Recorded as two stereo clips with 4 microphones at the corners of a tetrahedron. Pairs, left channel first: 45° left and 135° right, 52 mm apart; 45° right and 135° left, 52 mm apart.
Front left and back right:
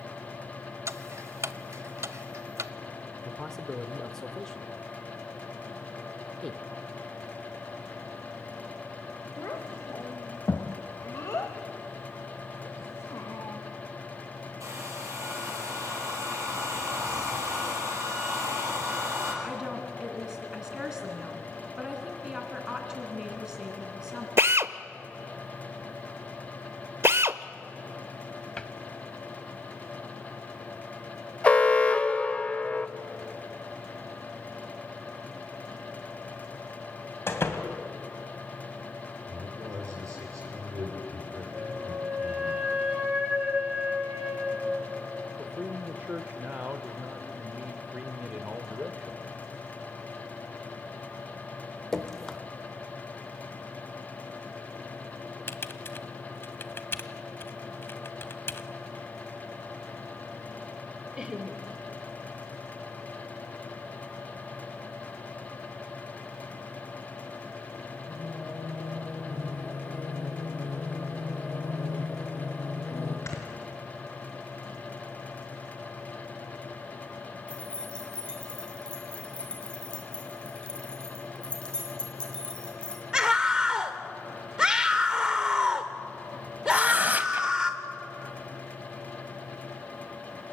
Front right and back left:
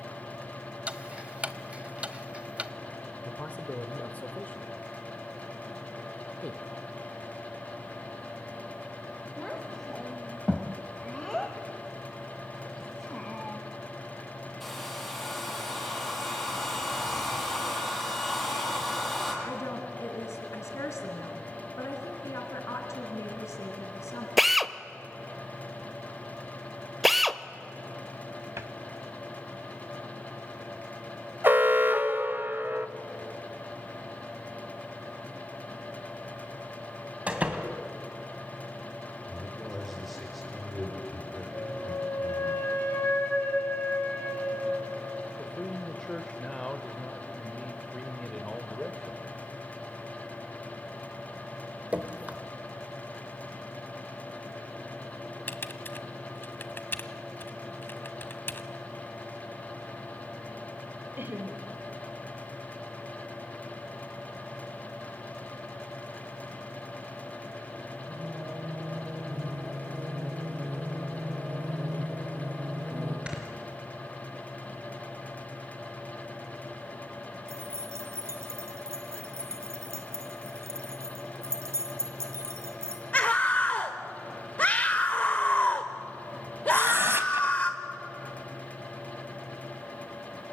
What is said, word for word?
the possibility of sulfation. Hey. But I think the author ought to have made her say something. So freeing the church now does not mean freeing it in all directions.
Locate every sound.
0.9 s ticking: 160° right, 0.6 m
3.2 s a man speaking: 25° right, 0.9 m
9.4 s a child speaking: 40° left, 1.5 m
14.6 s a hair dryer: 130° right, 7 m
19.4 s a woman speaking: 60° right, 4 m
24.4 s a drill: 135° right, 0.7 m
28.6 s a cupboard door: 115° left, 0.8 m
31.4 s an alarm: 105° left, 1.0 m
37.3 s a door slam: 80° left, 2 m
39.3 s a man speaking: 130° right, 7.5 m
41.5 s a flute: 75° right, 5.5 m
45.4 s a man speaking: 115° right, 1.1 m
51.9 s dripping: 115° left, 1.2 m
55.5 s typing on a keyboard: 5° left, 1.0 m
61.2 s laughter: 155° left, 1.9 m
68.1 s singing: 80° left, 5.5 m
73.3 s snoring: 70° left, 4.5 m
77.5 s keys jangling: 115° left, 3 m
83.1 s a scream: 70° right, 1.0 m
86.7 s tearing paper: 170° left, 1.4 m